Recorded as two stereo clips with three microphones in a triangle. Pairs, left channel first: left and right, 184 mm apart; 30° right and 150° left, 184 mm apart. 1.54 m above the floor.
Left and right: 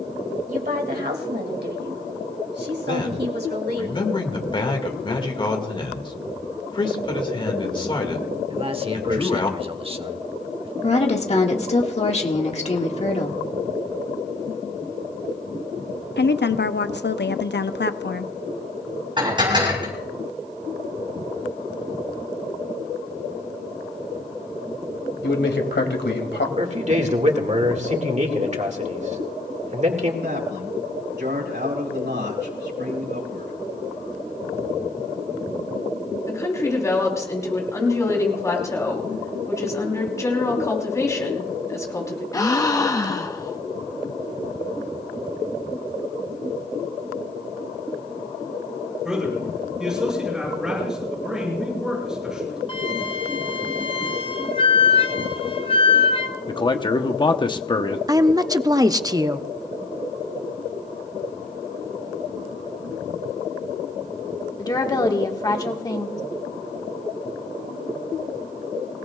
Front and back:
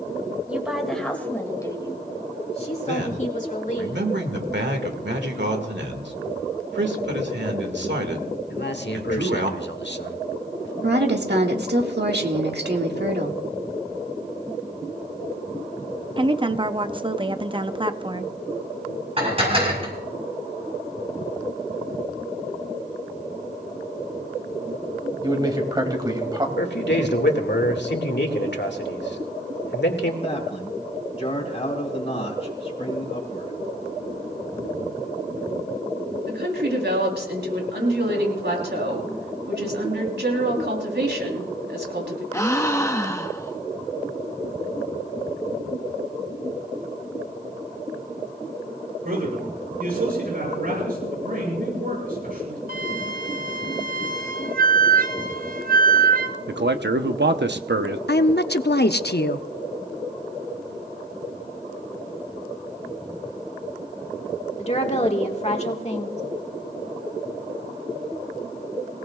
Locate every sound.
0.5 s a woman speaking: 130° right, 2.5 m; by 3.9 s 70° right, 4 m
2.9 s a man speaking: 150° left, 2 m
8.5 s a man speaking: 30° right, 1.2 m
10.8 s a woman speaking: 140° left, 1.9 m
16.2 s a woman speaking: 90° left, 0.7 m
19.2 s dishes clattering: 155° right, 6.5 m
25.2 s a man speaking: 85° left, 2.5 m
26.6 s a man speaking: 40° right, 2 m
30.2 s a man speaking: 85° right, 5 m
36.3 s a woman speaking: 165° left, 3.5 m
42.3 s a gasp: 30° left, 1.0 m
49.0 s a man speaking: 175° right, 7 m
52.7 s a flute: 140° left, 0.9 m
56.5 s a man speaking: 150° left, 1.0 m
58.1 s a woman speaking: 20° right, 0.7 m
64.6 s a woman speaking: 20° left, 1.7 m